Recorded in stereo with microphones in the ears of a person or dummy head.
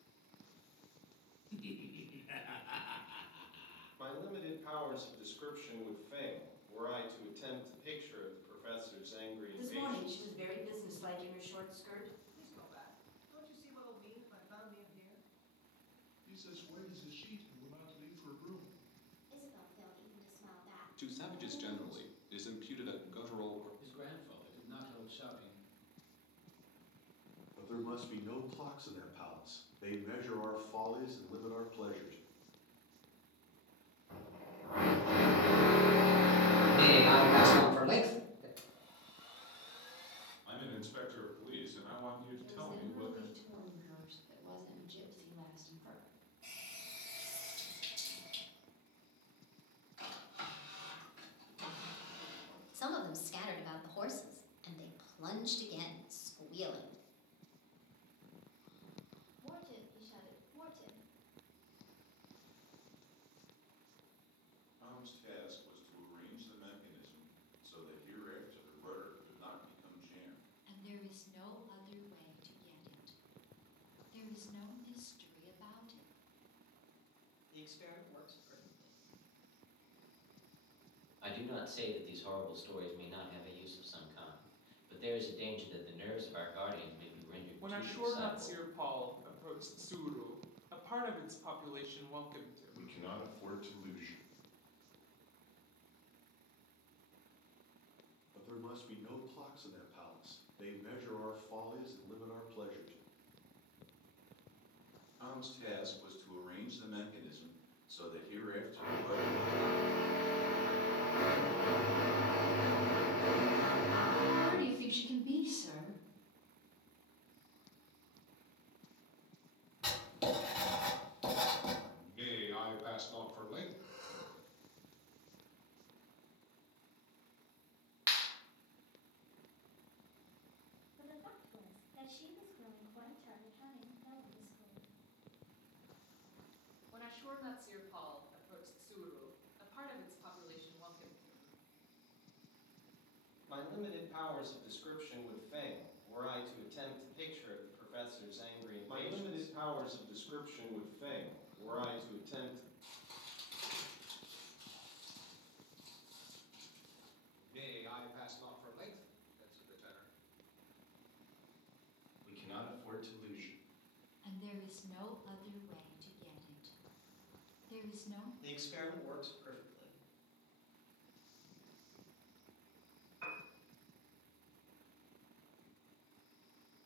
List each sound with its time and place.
1.5 s laughter: 5° left (ahead or behind), 0.7 m; by 3.9 s 65° left (ahead or behind), 0.9 m
4.0 s a man speaking: 15° right (ahead or behind), 1.4 m
9.6 s a woman speaking: 65° right (ahead or behind), 1.2 m
12.3 s a man speaking: 80° right, 1.7 m
16.2 s a man speaking: 45° right (ahead or behind), 1.6 m
19.3 s a woman speaking: 30° right (ahead or behind), 1.8 m
21.0 s a man speaking: 60° left (ahead or behind), 0.6 m
23.8 s a man speaking: 45° right (ahead or behind), 1.2 m
27.6 s a man speaking: 25° left (ahead or behind), 0.5 m
34.1 s a drill: 45° right (ahead or behind), 1.9 m
36.6 s a man speaking: 30° right (ahead or behind), 1.0 m
38.6 s a blender: 20° right (ahead or behind), 1.0 m
40.5 s a man speaking: 75° right (ahead or behind), 1.7 m
42.4 s a woman speaking: 75° right (ahead or behind), 0.7 m
46.4 s a running tap: 50° right (ahead or behind), 1.5 m
50.0 s a drawer: 45° right (ahead or behind), 1.5 m
52.7 s a woman speaking: 75° left (ahead or behind), 0.6 m
59.4 s a woman speaking: 5° left (ahead or behind), 0.7 m
64.8 s a man speaking: 55° right (ahead or behind), 0.8 m
70.7 s a woman speaking: 50° left (ahead or behind), 0.6 m
77.5 s a man speaking: 55° left (ahead or behind), 1.0 m
81.2 s a man speaking: 45° right (ahead or behind), 1.6 m
87.6 s a woman speaking: 15° right (ahead or behind), 0.6 m
92.8 s a man speaking: 25° left (ahead or behind), 0.6 m
98.3 s a man speaking: centre (ahead or behind), 0.6 m
105.2 s a man speaking: 20° right (ahead or behind), 1.9 m
108.8 s a drill: 50° right (ahead or behind), 1.9 m
114.4 s a woman speaking: 15° right (ahead or behind), 0.9 m
119.8 s writing: centre (ahead or behind), 1.0 m
122.0 s a man speaking: 5° right (ahead or behind), 1.4 m
123.8 s breathing: 45° right (ahead or behind), 0.7 m
128.1 s a clap: 10° right (ahead or behind), 0.5 m
131.0 s a woman speaking: 35° right (ahead or behind), 0.8 m
136.9 s a woman speaking: 20° right (ahead or behind), 1.1 m
143.5 s a man speaking: 15° left (ahead or behind), 1.2 m
148.9 s a man speaking: 25° right (ahead or behind), 0.6 m
152.8 s a crack: 30° right (ahead or behind), 1.7 m
157.3 s a man speaking: 65° right (ahead or behind), 0.7 m
162.2 s a man speaking: 50° right (ahead or behind), 1.6 m
164.2 s a woman speaking: 15° left (ahead or behind), 0.5 m
168.4 s a man speaking: 55° left (ahead or behind), 1.2 m
173.2 s a piano: 65° right (ahead or behind), 1.6 m